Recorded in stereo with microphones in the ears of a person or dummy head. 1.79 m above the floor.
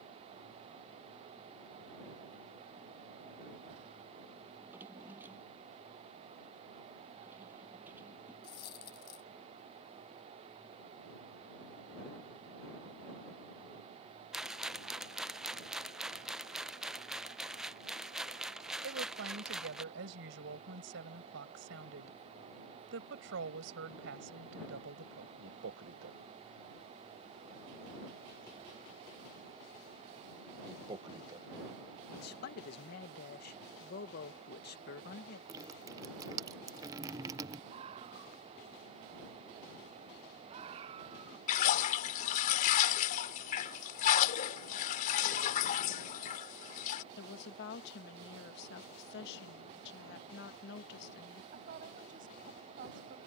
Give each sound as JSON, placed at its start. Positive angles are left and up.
{"t": 4.6, "sound": "a drawer", "side_deg": -15}
{"t": 8.4, "sound": "a dropped coin", "side_deg": 60}
{"t": 14.3, "sound": "a rattle", "side_deg": -5}
{"t": 18.8, "sound": "a woman speaking", "side_deg": -75}
{"t": 25.4, "sound": "a man speaking", "side_deg": -80}
{"t": 30.6, "sound": "a man speaking", "side_deg": -25}
{"t": 32.1, "sound": "a man speaking", "side_deg": 60}
{"t": 35.5, "sound": "dripping", "side_deg": -25}
{"t": 37.7, "sound": "a scream", "side_deg": -35}
{"t": 41.5, "sound": "a splash", "side_deg": 45}
{"t": 47.2, "sound": "a woman speaking", "side_deg": 65}
{"t": 51.5, "sound": "a woman speaking", "side_deg": -45}